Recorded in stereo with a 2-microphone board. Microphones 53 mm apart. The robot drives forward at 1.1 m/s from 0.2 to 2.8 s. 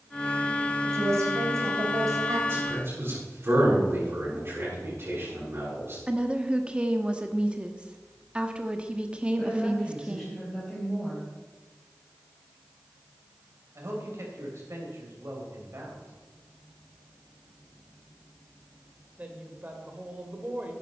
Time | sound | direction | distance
0.8 | a woman speaking | 55° right (ahead or behind) | 4 m
2.5 | a man speaking | 50° right (ahead or behind) | 7 m
6.1 | a woman speaking | 20° right (ahead or behind) | 1.2 m
9.4 | a woman speaking | centre (ahead or behind) | 4 m
13.8 | a man speaking | 60° right (ahead or behind) | 3.5 m
19.2 | a woman speaking | 30° right (ahead or behind) | 2.5 m